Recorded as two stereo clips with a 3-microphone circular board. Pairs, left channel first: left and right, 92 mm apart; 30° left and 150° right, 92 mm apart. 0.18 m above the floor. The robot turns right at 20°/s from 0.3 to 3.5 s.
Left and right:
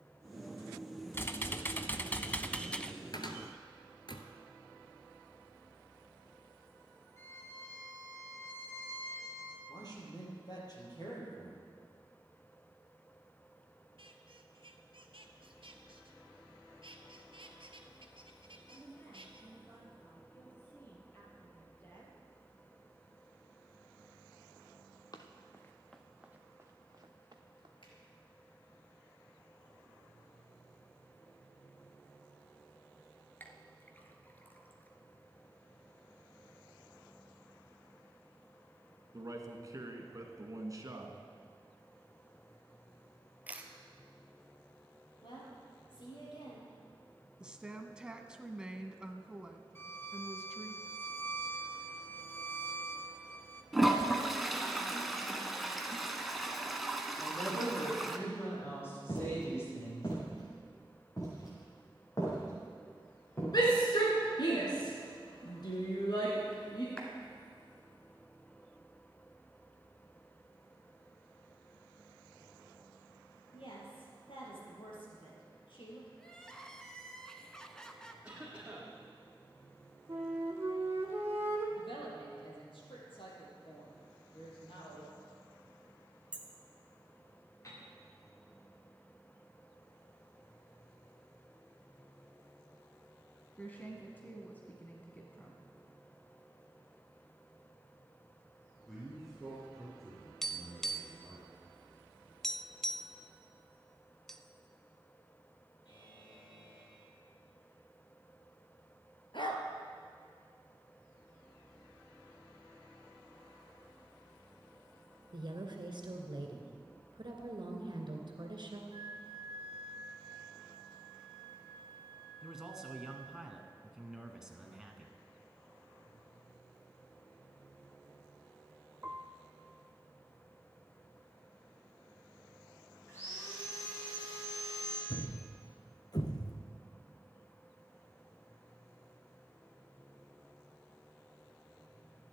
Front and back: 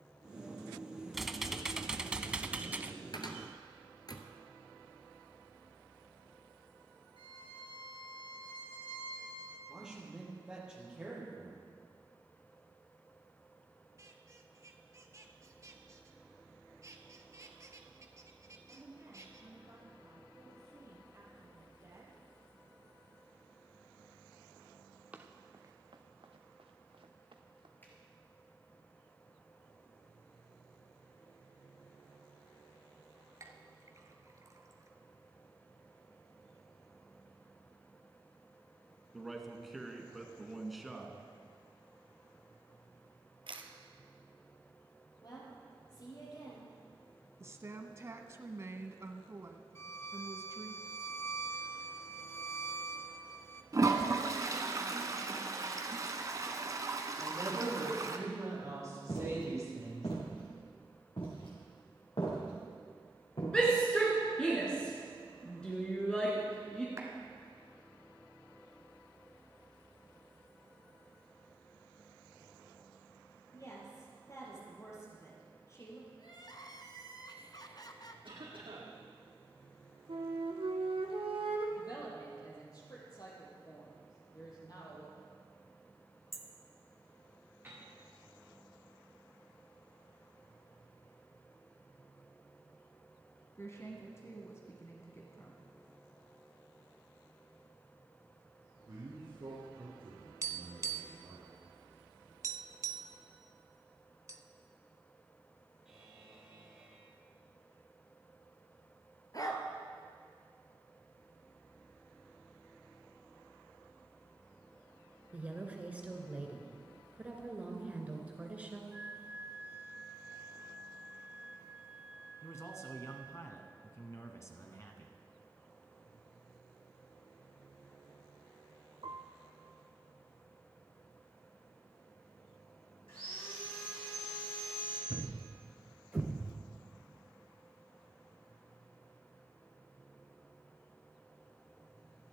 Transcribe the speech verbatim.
Why should men fetch and carry for him? The rifle carried but the one shot. Well, see you again. The stamp tax remained uncollected and was treated. I never heard anyone else say these things. Mister Penis, do you like meat? Development as in strict cycle form. There is not a lot. Grushenka too was beginning to get drunk. Please felt comfortable in your life. The yellow-faced old lady put up her long-handled tortoiseshell. There was also a young pilot, looking nervous and unhappy.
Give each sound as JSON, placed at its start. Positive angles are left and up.
{"t": 1.1, "sound": "typing on a keyboard", "azimuth_deg": 120, "distance_m": 0.7}
{"t": 3.1, "sound": "a cupboard door", "azimuth_deg": 60, "distance_m": 1.2}
{"t": 7.2, "sound": "a violin", "azimuth_deg": 35, "distance_m": 4.0}
{"t": 9.7, "sound": "a man speaking", "azimuth_deg": 130, "distance_m": 4.5}
{"t": 14.0, "sound": "a squeak", "azimuth_deg": -95, "distance_m": 1.4}
{"t": 18.7, "sound": "a woman speaking", "azimuth_deg": 155, "distance_m": 4.0}
{"t": 25.1, "sound": "running footsteps", "azimuth_deg": 135, "distance_m": 1.5}
{"t": 27.8, "sound": "a finger snap", "azimuth_deg": 95, "distance_m": 3.5}
{"t": 33.4, "sound": "a clink", "azimuth_deg": 160, "distance_m": 1.4}
{"t": 39.1, "sound": "a man speaking", "azimuth_deg": -60, "distance_m": 2.0}
{"t": 43.5, "sound": "a camera shutter", "azimuth_deg": -160, "distance_m": 1.2}
{"t": 45.2, "sound": "a woman speaking", "azimuth_deg": 65, "distance_m": 6.0}
{"t": 47.4, "sound": "a woman speaking", "azimuth_deg": -160, "distance_m": 1.2}
{"t": 49.8, "sound": "a violin", "azimuth_deg": 50, "distance_m": 0.8}
{"t": 53.7, "sound": "a toilet flushing", "azimuth_deg": 180, "distance_m": 1.3}
{"t": 57.2, "sound": "a woman speaking", "azimuth_deg": 155, "distance_m": 7.0}
{"t": 59.1, "sound": "footsteps", "azimuth_deg": 55, "distance_m": 7.5}
{"t": 63.5, "sound": "a shout", "azimuth_deg": 110, "distance_m": 2.5}
{"t": 67.0, "sound": "a clap", "azimuth_deg": 165, "distance_m": 2.0}
{"t": 73.5, "sound": "a woman speaking", "azimuth_deg": 85, "distance_m": 4.5}
{"t": 76.2, "sound": "crying", "azimuth_deg": 10, "distance_m": 1.0}
{"t": 78.2, "sound": "a cough", "azimuth_deg": -165, "distance_m": 7.5}
{"t": 80.1, "sound": "a flute", "azimuth_deg": -155, "distance_m": 2.5}
{"t": 81.8, "sound": "a woman speaking", "azimuth_deg": 75, "distance_m": 5.0}
{"t": 86.3, "sound": "hammering", "azimuth_deg": -20, "distance_m": 1.6}
{"t": 87.6, "sound": "a piano", "azimuth_deg": 145, "distance_m": 7.5}
{"t": 93.6, "sound": "a woman speaking", "azimuth_deg": 40, "distance_m": 1.5}
{"t": 98.9, "sound": "a man speaking", "azimuth_deg": 180, "distance_m": 3.5}
{"t": 100.4, "sound": "tapping", "azimuth_deg": 175, "distance_m": 0.8}
{"t": 105.8, "sound": "a buzzer", "azimuth_deg": 125, "distance_m": 5.0}
{"t": 109.3, "sound": "a dog barking", "azimuth_deg": 75, "distance_m": 1.5}
{"t": 115.3, "sound": "a woman speaking", "azimuth_deg": -80, "distance_m": 2.0}
{"t": 118.9, "sound": "a flute", "azimuth_deg": -75, "distance_m": 1.5}
{"t": 122.4, "sound": "a man speaking", "azimuth_deg": -10, "distance_m": 1.6}
{"t": 129.0, "sound": "a piano", "azimuth_deg": -155, "distance_m": 1.2}
{"t": 133.1, "sound": "sawing", "azimuth_deg": 35, "distance_m": 6.0}
{"t": 135.1, "sound": "a thud", "azimuth_deg": 135, "distance_m": 1.2}